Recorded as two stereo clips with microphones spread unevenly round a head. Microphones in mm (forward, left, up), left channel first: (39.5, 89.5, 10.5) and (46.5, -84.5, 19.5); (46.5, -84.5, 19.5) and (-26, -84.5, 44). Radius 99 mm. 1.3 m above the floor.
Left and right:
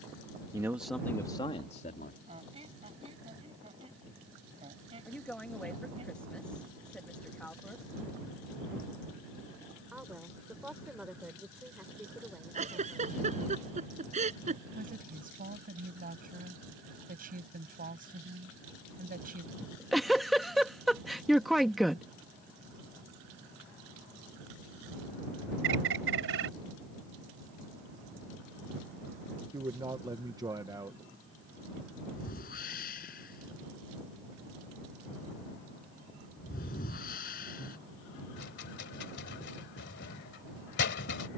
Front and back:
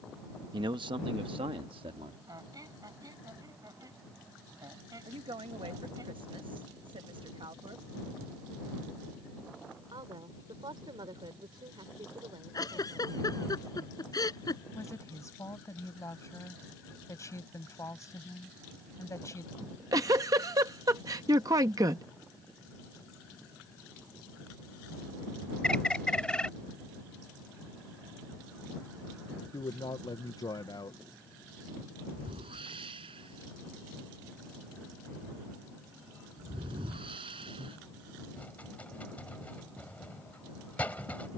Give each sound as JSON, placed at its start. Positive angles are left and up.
{"t": 0.5, "sound": "a man speaking", "azimuth_deg": -160}
{"t": 2.3, "sound": "a squeak", "azimuth_deg": -150}
{"t": 5.0, "sound": "a woman speaking", "azimuth_deg": 180}
{"t": 9.9, "sound": "a woman speaking", "azimuth_deg": -175}
{"t": 12.5, "sound": "a giggle", "azimuth_deg": -40}
{"t": 14.7, "sound": "a woman speaking", "azimuth_deg": -50}
{"t": 19.6, "sound": "a giggle", "azimuth_deg": -175}
{"t": 25.6, "sound": "a bird", "azimuth_deg": -85}
{"t": 29.5, "sound": "a man speaking", "azimuth_deg": -20}
{"t": 32.1, "sound": "a whoosh", "azimuth_deg": 145}
{"t": 38.4, "sound": "a rattle", "azimuth_deg": 95}